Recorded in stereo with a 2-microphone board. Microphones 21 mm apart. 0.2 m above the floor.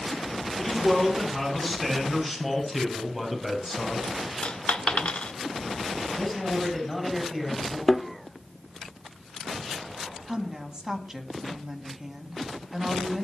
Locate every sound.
0.6 s a man speaking: centre (ahead or behind), 7.5 m; by 4.1 s 25° right (ahead or behind), 5 m
4.4 s a dropped coin: 70° left (ahead or behind), 0.8 m
6.1 s a man speaking: 5° left (ahead or behind), 7 m
7.9 s a thud: 10° right (ahead or behind), 0.7 m
10.3 s a woman speaking: 35° right (ahead or behind), 1.7 m